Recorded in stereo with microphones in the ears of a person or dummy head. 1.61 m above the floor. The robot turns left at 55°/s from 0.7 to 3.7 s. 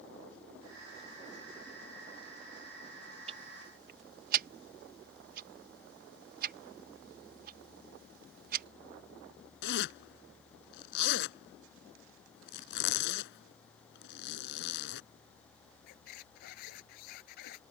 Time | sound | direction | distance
3.3 | ticking | 35° right (ahead or behind) | ?
9.6 | a zipper | 65° left (ahead or behind) | ?
15.9 | a squeak | 60° left (ahead or behind) | ?